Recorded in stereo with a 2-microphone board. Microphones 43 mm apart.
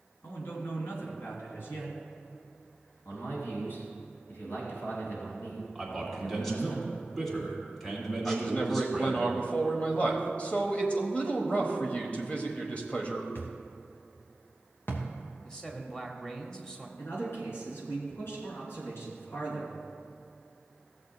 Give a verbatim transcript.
Owen don't know nothing about that as yet. On my views, if you like to find it on me. I bought condensed milk, bitter, canned vegetables. I was never at Glenarm before in my life, so it's a little rough for you to visit your displeasure. The seven black rains of Soin. In other cases, we push our observation farther.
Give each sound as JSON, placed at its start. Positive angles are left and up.
{"t": 0.2, "sound": "a man speaking", "side_deg": 65, "distance_m": 2.5}
{"t": 3.0, "sound": "a man speaking", "side_deg": 60, "distance_m": 2.0}
{"t": 5.8, "sound": "a man speaking", "side_deg": 5, "distance_m": 3.0}
{"t": 8.2, "sound": "a man speaking", "side_deg": 30, "distance_m": 1.2}
{"t": 13.3, "sound": "a thud", "side_deg": 55, "distance_m": 2.5}
{"t": 15.4, "sound": "a man speaking", "side_deg": 15, "distance_m": 1.0}
{"t": 17.0, "sound": "a man speaking", "side_deg": 70, "distance_m": 3.5}